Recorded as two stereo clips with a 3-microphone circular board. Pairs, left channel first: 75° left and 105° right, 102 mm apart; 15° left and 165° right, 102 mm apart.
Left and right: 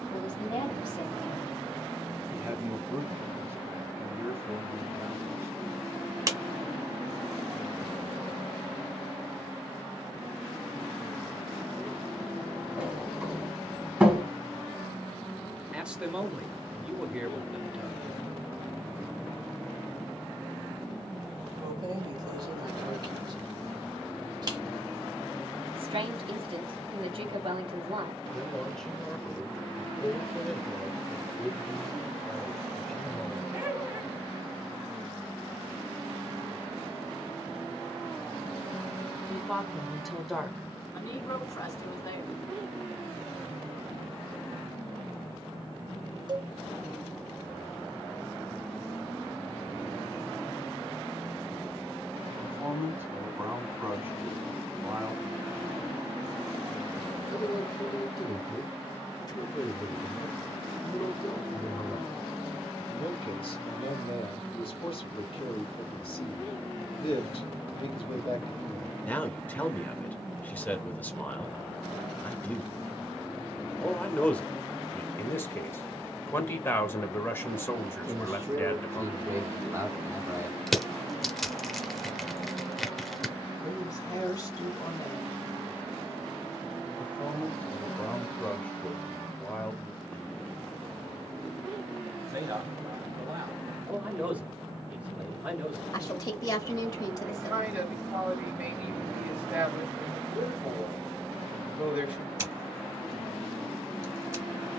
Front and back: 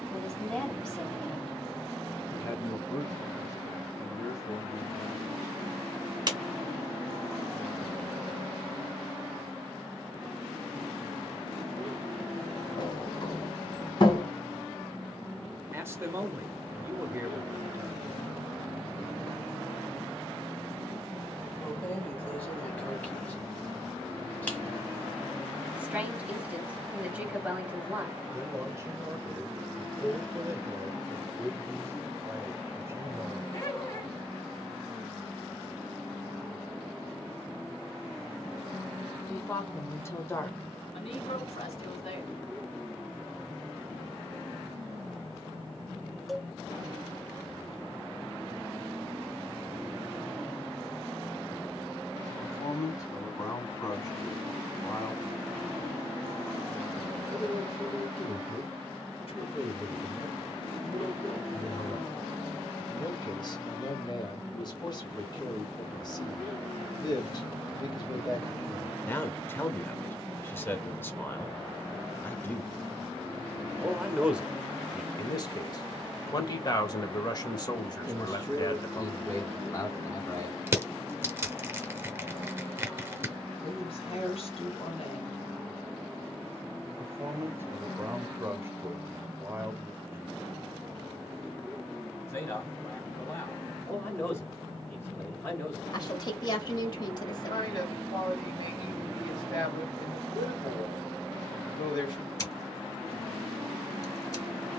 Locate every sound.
0.1 s a woman speaking: 100° left, 1.8 m
2.3 s a man speaking: 40° right, 1.7 m
6.3 s a clap: 145° right, 0.9 m
12.8 s a sliding door: 25° right, 1.5 m
15.7 s a man speaking: 165° right, 0.8 m
21.6 s keys jangling: 60° right, 1.3 m
25.7 s a woman speaking: 90° right, 1.7 m
28.3 s a man speaking: 155° left, 1.0 m
33.5 s laughter: 40° right, 3 m
39.3 s a woman speaking: 15° right, 0.9 m
40.9 s a woman speaking: 20° left, 3 m
46.3 s a cowbell: 75° right, 0.6 m
52.3 s a man speaking: 40° right, 3 m
57.3 s a man speaking: 25° left, 3 m
62.9 s a man speaking: 55° left, 1.8 m
69.0 s a man speaking: 30° left, 0.8 m
73.8 s a man speaking: 130° left, 0.8 m
75.2 s a man speaking: 20° left, 1.2 m
78.0 s a man speaking: 50° right, 2.5 m
80.7 s crushing: 160° left, 0.8 m
83.6 s a woman speaking: 20° left, 2.5 m
86.9 s a man speaking: 140° left, 1.0 m
92.3 s a man speaking: 50° right, 2.0 m
93.9 s a man speaking: 40° right, 1.8 m
95.9 s a woman speaking: 40° left, 1.9 m
97.2 s a man speaking: 35° right, 2.5 m
102.4 s scissors: 40° right, 2.5 m